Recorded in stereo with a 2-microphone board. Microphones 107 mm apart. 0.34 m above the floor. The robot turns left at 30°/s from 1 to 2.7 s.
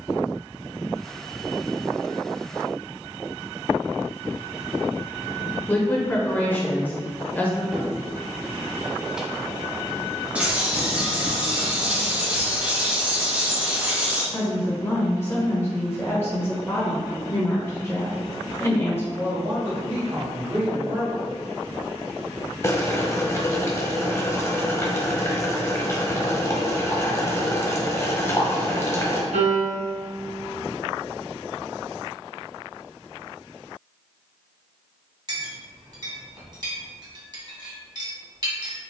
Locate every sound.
5.7 s a woman speaking: 15° left (ahead or behind), 0.8 m
7.7 s a cupboard door: 5° right (ahead or behind), 0.8 m
10.3 s a bird: 15° right (ahead or behind), 1.2 m
14.3 s a woman speaking: 20° left (ahead or behind), 1.1 m
19.1 s a man speaking: 55° right (ahead or behind), 1.9 m
22.6 s boiling: 25° left (ahead or behind), 0.7 m
29.3 s a piano: 85° right, 1.6 m
35.3 s a clink: 40° right (ahead or behind), 1.3 m